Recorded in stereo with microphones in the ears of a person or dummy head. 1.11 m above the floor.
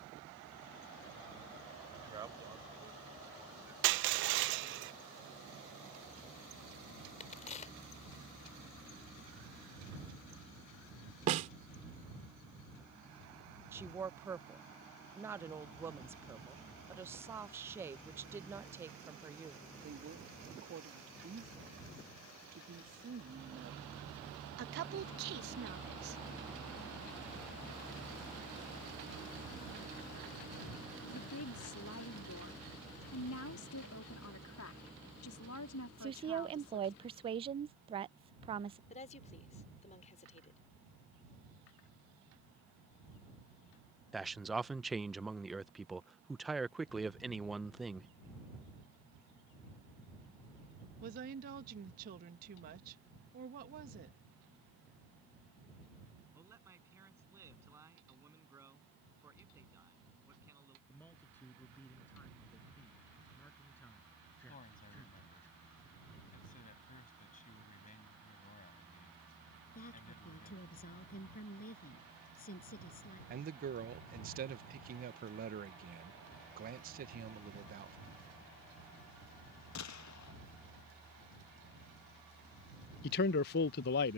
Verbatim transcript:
She wore purple, not an old woman's purple, but a soft shade which did not take from her youth. They were, according to these lines, to be free. A couple of case novels. The big sliding door can now still open on a crack, which is large enough for Susio employed persuasions, threats, promises. But as you please, the monk hesitated. Fashions often change among the Earth people, who tire quickly of any one thing. Was I indulging the children too much, or what was it? Well, let my parents live till I, a woman, grow, for if they die, what can a little... The multitude were beating time with their feet, marking time. Florence, I remember. I said at first that she would remain with Aurora. That would be to absolve him from living. Since it is like... And the girl, instead of picking up her letter again, glanced at him a little doubtfully. He turned her full to the light.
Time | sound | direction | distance
1.9 | a man speaking | 25° right (ahead or behind) | ?
3.8 | crushing | 60° right (ahead or behind) | ?
7.2 | a crack | 35° left (ahead or behind) | ?
11.3 | a snare drum | 35° right (ahead or behind) | ?
13.7 | a woman speaking | 15° right (ahead or behind) | ?
19.8 | a woman speaking | 50° right (ahead or behind) | ?
24.6 | a woman speaking | 55° right (ahead or behind) | ?
31.0 | a woman speaking | 70° left (ahead or behind) | ?
36.0 | a woman speaking | 30° right (ahead or behind) | ?
38.9 | a woman speaking | 40° left (ahead or behind) | ?
44.1 | a man speaking | centre (ahead or behind) | ?
51.0 | a woman speaking | 50° right (ahead or behind) | ?
56.3 | a man speaking | 15° right (ahead or behind) | ?
60.9 | a man speaking | 10° left (ahead or behind) | ?
64.5 | a man speaking | 40° left (ahead or behind) | ?
69.8 | a woman speaking | 40° left (ahead or behind) | ?
73.3 | a man speaking | 45° right (ahead or behind) | ?
79.8 | a gunshot | 80° left | ?
83.0 | a man speaking | 55° left (ahead or behind) | ?